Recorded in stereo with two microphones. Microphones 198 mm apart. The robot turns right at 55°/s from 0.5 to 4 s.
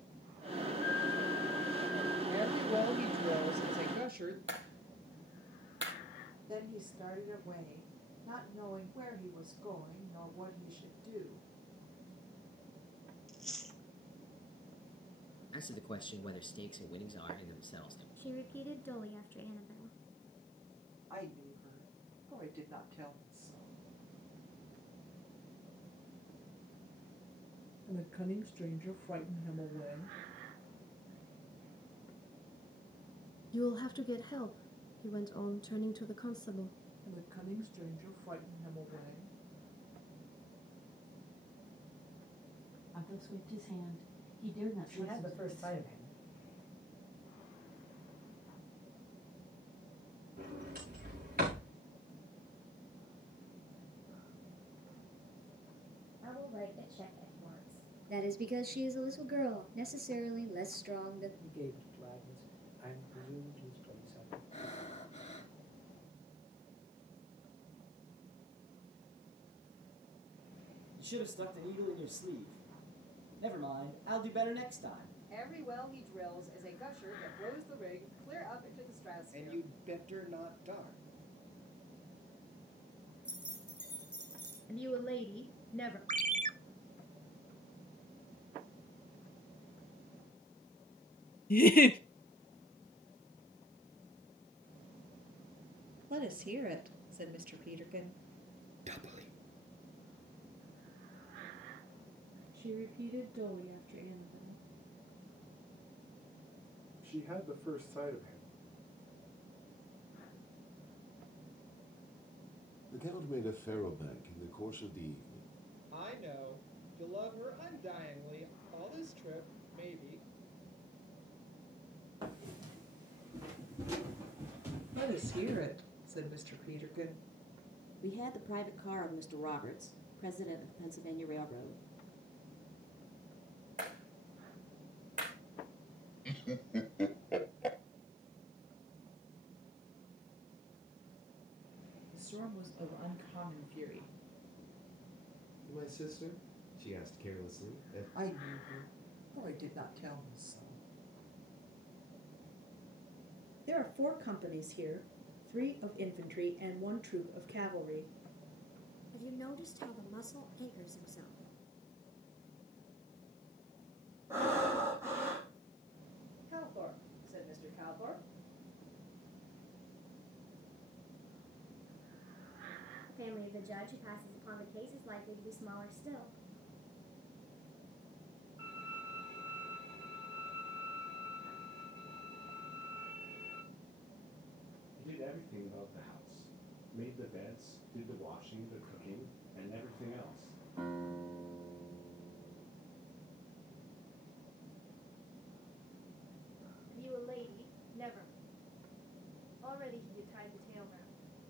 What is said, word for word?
Every well he drills is a gusher. Then he started away, not knowing where he was going nor what he should do. As to the question whether stakes and winnings are in themselves, she repeated dully after Annabelle. I knew her, though I did not tell me so. And the cunning stranger frightened him away. You will have to get help, he went on, turning to the constable. And the cunning stranger frightened him away. Athos waved his hand. He dared not. She had the first sight of him. I will write a check at once. That is because she is a little girl, necessarily less strong than... He gave it to Agnes, and presumed he was twenty-seven. You should have stuck the needle in your sleeve. Never mind, I'll do better next time. Every well he drills is a gusher that blows the rig clear up into the stratosphere. And you'd better not dart. And you a lady? Never. Let us hear it, said Mister Peterkin. Doubly. She repeated dully after Annabelle. She had the first sight of him. The Count made a faro bank in the course of the evening. I know. You'll love her undyingly all this trip, maybe. Let us hear it, said Mister Peterkin. We had the private car of Mister Roberts, president of the Pennsylvania Railroad. The storm was of uncommon fury. My sister? She asked carelessly. If I knew her, though I did not tell me so. There are four companies here, three of infantry and one troop of cavalry. Have you noticed how the muscle anchors himself? Calthorpe, said Mister Calthorpe. The family of the judge who passes upon the case is likely to be smaller still. He did everything about the house. Made the beds, did the washing, the cooking, and everything else. And you a lady? Never. Already he had tied the tail round.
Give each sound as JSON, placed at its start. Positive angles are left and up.
{"t": 0.8, "sound": "a flute", "azimuth_deg": 170, "distance_m": 8.5}
{"t": 2.3, "sound": "a woman speaking", "azimuth_deg": -165, "distance_m": 2.5}
{"t": 4.5, "sound": "a clap", "side_deg": -70, "distance_m": 3.5}
{"t": 6.5, "sound": "a woman speaking", "side_deg": -25, "distance_m": 6.0}
{"t": 13.3, "sound": "chewing", "side_deg": 0, "distance_m": 3.5}
{"t": 15.5, "sound": "a man speaking", "side_deg": 25, "distance_m": 1.2}
{"t": 18.2, "sound": "a woman speaking", "side_deg": 10, "distance_m": 1.1}
{"t": 21.1, "sound": "a woman speaking", "side_deg": -15, "distance_m": 8.0}
{"t": 27.9, "sound": "a woman speaking", "side_deg": 10, "distance_m": 8.0}
{"t": 33.5, "sound": "a woman speaking", "side_deg": 20, "distance_m": 1.2}
{"t": 37.0, "sound": "a woman speaking", "side_deg": -15, "distance_m": 4.5}
{"t": 42.9, "sound": "a woman speaking", "side_deg": 5, "distance_m": 7.5}
{"t": 44.9, "sound": "a man speaking", "side_deg": 5, "distance_m": 6.0}
{"t": 50.4, "sound": "a sliding door", "side_deg": -45, "distance_m": 5.5}
{"t": 56.2, "sound": "a woman speaking", "side_deg": -20, "distance_m": 4.0}
{"t": 58.1, "sound": "a woman speaking", "side_deg": -50, "distance_m": 2.5}
{"t": 61.4, "sound": "a man speaking", "side_deg": -10, "distance_m": 9.0}
{"t": 64.5, "sound": "breathing", "side_deg": 35, "distance_m": 1.4}
{"t": 71.0, "sound": "a man speaking", "side_deg": -65, "distance_m": 4.0}
{"t": 75.3, "sound": "a woman speaking", "side_deg": -5, "distance_m": 6.0}
{"t": 79.3, "sound": "a man speaking", "side_deg": -35, "distance_m": 2.5}
{"t": 83.2, "sound": "keys jangling", "side_deg": 10, "distance_m": 5.0}
{"t": 84.7, "sound": "a woman speaking", "side_deg": 5, "distance_m": 1.4}
{"t": 86.1, "sound": "a ringtone", "side_deg": -40, "distance_m": 0.5}
{"t": 91.5, "sound": "a giggle", "side_deg": 50, "distance_m": 0.7}
{"t": 96.1, "sound": "a woman speaking", "side_deg": -45, "distance_m": 3.0}
{"t": 98.9, "sound": "whispering", "side_deg": -35, "distance_m": 1.7}
{"t": 102.5, "sound": "a woman speaking", "side_deg": -55, "distance_m": 2.5}
{"t": 107.0, "sound": "a man speaking", "side_deg": -10, "distance_m": 7.5}
{"t": 112.9, "sound": "a man speaking", "side_deg": 10, "distance_m": 2.5}
{"t": 115.9, "sound": "a woman speaking", "side_deg": -35, "distance_m": 3.0}
{"t": 122.2, "sound": "footsteps", "side_deg": -25, "distance_m": 7.0}
{"t": 125.0, "sound": "a woman speaking", "side_deg": -65, "distance_m": 3.0}
{"t": 128.0, "sound": "a woman speaking", "side_deg": 40, "distance_m": 1.4}
{"t": 133.8, "sound": "a clap", "side_deg": -40, "distance_m": 6.5}
{"t": 136.2, "sound": "laughter", "side_deg": 5, "distance_m": 2.5}
{"t": 142.1, "sound": "a woman speaking", "side_deg": -35, "distance_m": 2.5}
{"t": 145.7, "sound": "a man speaking", "side_deg": 20, "distance_m": 2.5}
{"t": 148.2, "sound": "a woman speaking", "side_deg": -50, "distance_m": 3.5}
{"t": 153.7, "sound": "a woman speaking", "side_deg": -60, "distance_m": 3.0}
{"t": 159.1, "sound": "a woman speaking", "side_deg": 20, "distance_m": 1.7}
{"t": 164.3, "sound": "breathing", "side_deg": -10, "distance_m": 6.0}
{"t": 166.5, "sound": "a woman speaking", "side_deg": -40, "distance_m": 6.0}
{"t": 173.1, "sound": "a woman speaking", "side_deg": -15, "distance_m": 1.7}
{"t": 178.6, "sound": "a violin", "side_deg": -20, "distance_m": 7.0}
{"t": 185.0, "sound": "a man speaking", "side_deg": -20, "distance_m": 5.5}
{"t": 190.8, "sound": "a guitar", "side_deg": -25, "distance_m": 8.0}
{"t": 196.9, "sound": "a woman speaking", "side_deg": -15, "distance_m": 6.5}